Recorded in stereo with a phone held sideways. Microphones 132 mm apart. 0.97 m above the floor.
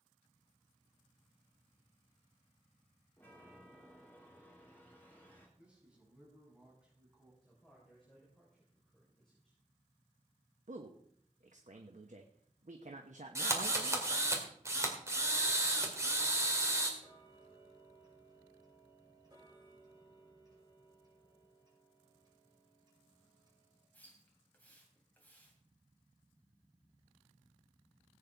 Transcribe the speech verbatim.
This is a LibriVox record. So far, there is no departure from current usage. Boo! Exclaimed the Blue Jay. We cannot be shot now.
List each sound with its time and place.
3.2 s a chime: 15° left (ahead or behind), 3 m
5.6 s a man speaking: 10° right (ahead or behind), 6.5 m
7.4 s a man speaking: 5° left (ahead or behind), 4 m
10.7 s a man speaking: 70° right (ahead or behind), 1.0 m
13.3 s a drill: 20° right (ahead or behind), 2 m
17.0 s ticking: 35° right (ahead or behind), 5.5 m
23.9 s a splash: 15° left (ahead or behind), 2.5 m